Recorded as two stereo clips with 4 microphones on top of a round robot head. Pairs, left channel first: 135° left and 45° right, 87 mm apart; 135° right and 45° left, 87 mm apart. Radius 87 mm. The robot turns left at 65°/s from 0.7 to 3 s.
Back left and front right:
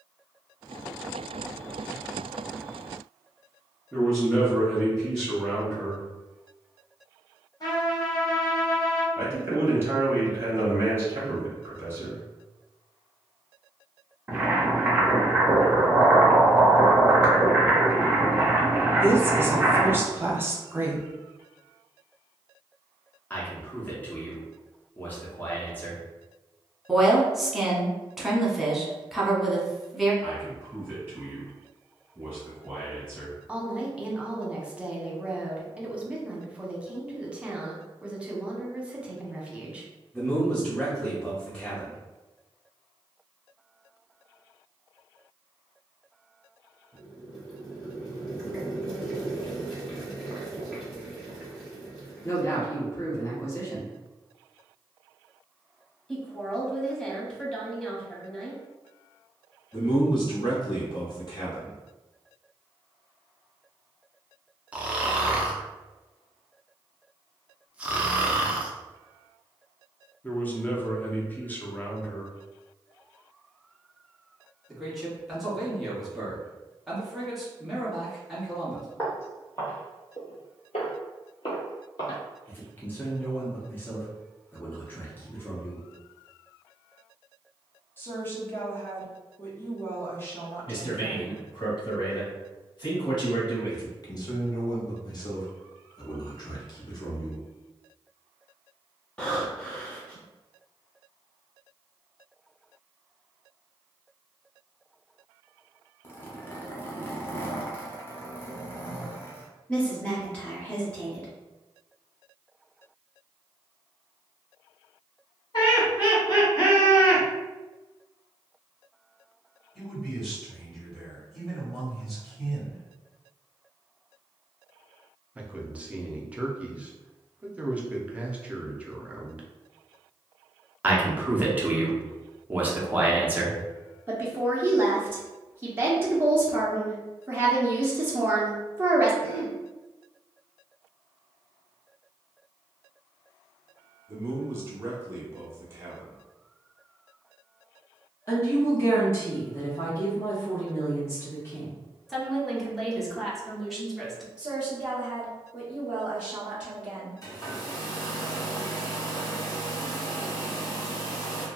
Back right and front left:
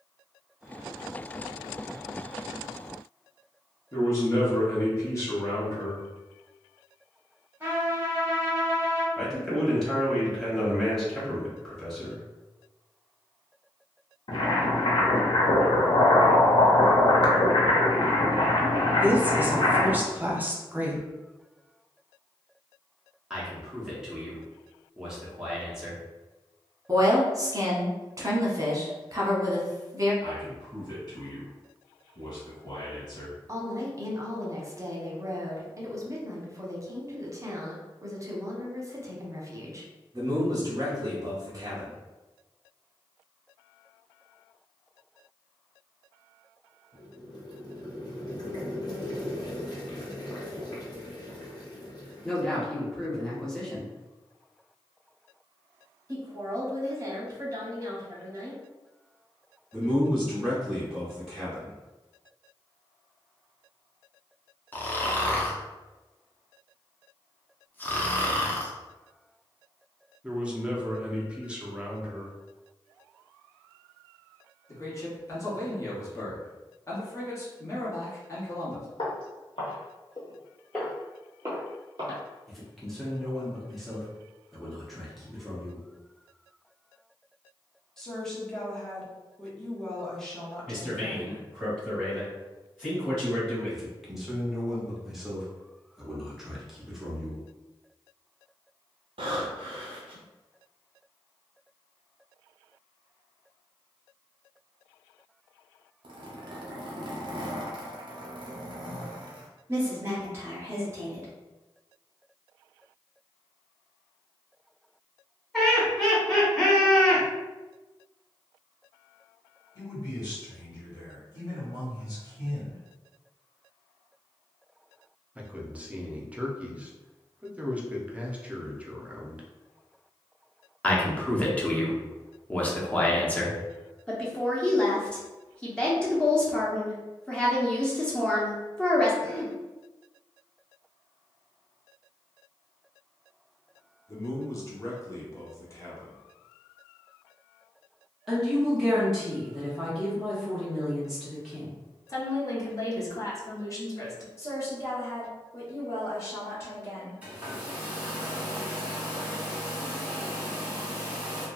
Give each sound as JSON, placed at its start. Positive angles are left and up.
{"t": 3.9, "sound": "a man speaking", "azimuth_deg": -140, "distance_m": 1.2}
{"t": 7.6, "sound": "a trumpet", "azimuth_deg": 105, "distance_m": 1.3}
{"t": 9.2, "sound": "a man speaking", "azimuth_deg": -50, "distance_m": 1.3}
{"t": 14.3, "sound": "boiling", "azimuth_deg": -115, "distance_m": 0.7}
{"t": 19.0, "sound": "a woman speaking", "azimuth_deg": -5, "distance_m": 0.8}
{"t": 23.3, "sound": "a man speaking", "azimuth_deg": 110, "distance_m": 1.0}
{"t": 26.9, "sound": "a woman speaking", "azimuth_deg": 40, "distance_m": 1.1}
{"t": 30.2, "sound": "a man speaking", "azimuth_deg": -110, "distance_m": 1.5}
{"t": 33.5, "sound": "a woman speaking", "azimuth_deg": 25, "distance_m": 0.9}
{"t": 40.1, "sound": "a man speaking", "azimuth_deg": 60, "distance_m": 0.9}
{"t": 46.9, "sound": "boiling", "azimuth_deg": -130, "distance_m": 1.9}
{"t": 52.2, "sound": "a man speaking", "azimuth_deg": 145, "distance_m": 1.3}
{"t": 56.1, "sound": "a woman speaking", "azimuth_deg": 55, "distance_m": 1.2}
{"t": 59.7, "sound": "a man speaking", "azimuth_deg": 130, "distance_m": 1.3}
{"t": 64.7, "sound": "snoring", "azimuth_deg": -100, "distance_m": 0.7}
{"t": 70.2, "sound": "a man speaking", "azimuth_deg": 100, "distance_m": 0.7}
{"t": 74.7, "sound": "a man speaking", "azimuth_deg": -130, "distance_m": 1.4}
{"t": 79.0, "sound": "footsteps", "azimuth_deg": -155, "distance_m": 1.2}
{"t": 82.5, "sound": "a man speaking", "azimuth_deg": 140, "distance_m": 0.8}
{"t": 88.0, "sound": "a woman speaking", "azimuth_deg": 150, "distance_m": 1.1}
{"t": 90.7, "sound": "a man speaking", "azimuth_deg": 130, "distance_m": 1.6}
{"t": 93.7, "sound": "a man speaking", "azimuth_deg": 130, "distance_m": 1.1}
{"t": 99.2, "sound": "breathing", "azimuth_deg": 55, "distance_m": 0.6}
{"t": 106.0, "sound": "a zipper", "azimuth_deg": 70, "distance_m": 0.7}
{"t": 109.7, "sound": "a woman speaking", "azimuth_deg": 70, "distance_m": 1.1}
{"t": 115.5, "sound": "laughter", "azimuth_deg": 140, "distance_m": 2.0}
{"t": 119.8, "sound": "a man speaking", "azimuth_deg": -130, "distance_m": 2.0}
{"t": 125.3, "sound": "a man speaking", "azimuth_deg": 0, "distance_m": 0.7}
{"t": 130.8, "sound": "a man speaking", "azimuth_deg": -85, "distance_m": 0.8}
{"t": 134.1, "sound": "a woman speaking", "azimuth_deg": -70, "distance_m": 0.8}
{"t": 139.2, "sound": "throat clearing", "azimuth_deg": 150, "distance_m": 0.5}
{"t": 144.1, "sound": "a man speaking", "azimuth_deg": -95, "distance_m": 1.1}
{"t": 148.3, "sound": "a woman speaking", "azimuth_deg": 125, "distance_m": 1.0}
{"t": 152.1, "sound": "a woman speaking", "azimuth_deg": -135, "distance_m": 1.1}
{"t": 154.4, "sound": "a woman speaking", "azimuth_deg": -120, "distance_m": 1.5}
{"t": 157.2, "sound": "a hair dryer", "azimuth_deg": 110, "distance_m": 1.6}